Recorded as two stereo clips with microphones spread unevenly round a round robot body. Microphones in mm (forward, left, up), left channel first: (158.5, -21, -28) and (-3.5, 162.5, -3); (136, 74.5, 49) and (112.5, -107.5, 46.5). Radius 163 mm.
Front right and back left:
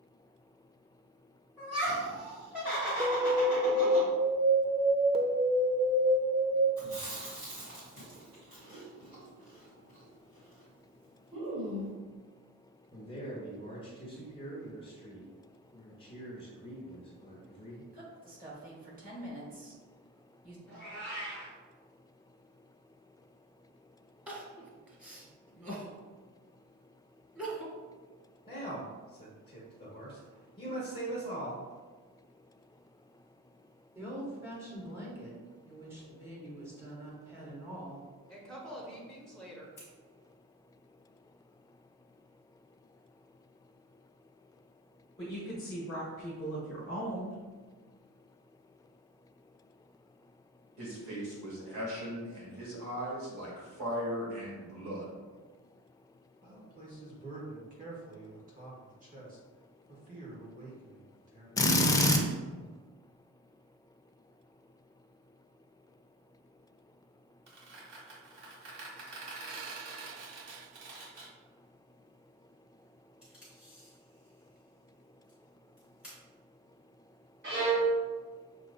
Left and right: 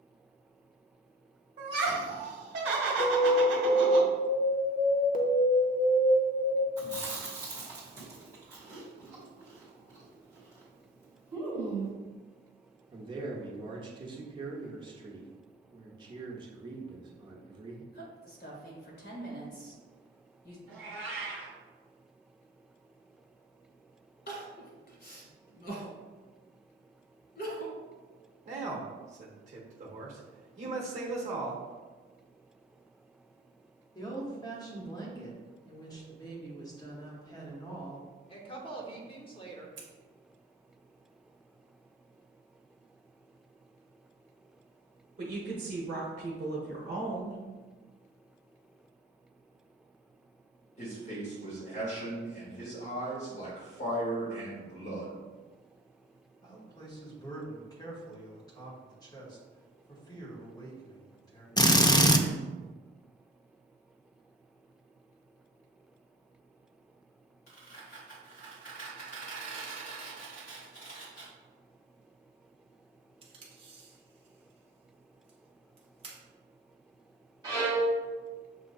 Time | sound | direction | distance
1.6 | laughter | 140° right | 1.2 m
3.0 | an alarm | 65° left | 0.6 m
6.8 | chewing | 160° right | 1.8 m
12.9 | a man speaking | 70° right | 1.0 m
17.9 | a woman speaking | 75° left | 1.7 m
20.7 | a cat meowing | 135° right | 0.9 m
24.3 | crying | 45° left | 1.2 m
28.4 | a man speaking | 100° right | 1.0 m
34.0 | a woman speaking | 50° left | 1.2 m
38.3 | a woman speaking | 35° left | 1.0 m
39.8 | scissors | 130° right | 0.7 m
45.2 | a woman speaking | 110° right | 1.0 m
50.8 | a man speaking | 120° left | 1.6 m
56.4 | a man speaking | 120° left | 1.2 m
61.6 | a drill | 20° left | 0.5 m
67.5 | a squeak | 120° left | 2.0 m
73.2 | tape being pulled | 135° right | 0.9 m
77.4 | a violin | 170° right | 1.4 m